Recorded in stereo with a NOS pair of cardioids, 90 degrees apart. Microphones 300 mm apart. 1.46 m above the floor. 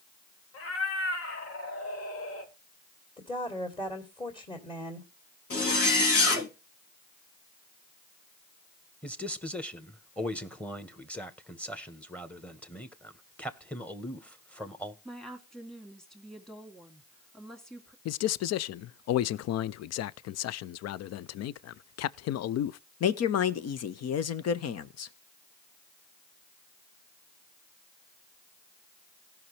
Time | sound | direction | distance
0.5 | a cat meowing | 60° left | 4 m
3.2 | a woman speaking | 20° left | 2.5 m
5.5 | a zipper | 55° left | 3 m
9.0 | a man speaking | 5° left | 1.5 m
15.1 | a woman speaking | straight ahead | 2.5 m
18.1 | a man speaking | 65° left | 0.5 m
23.0 | a woman speaking | 60° left | 1.1 m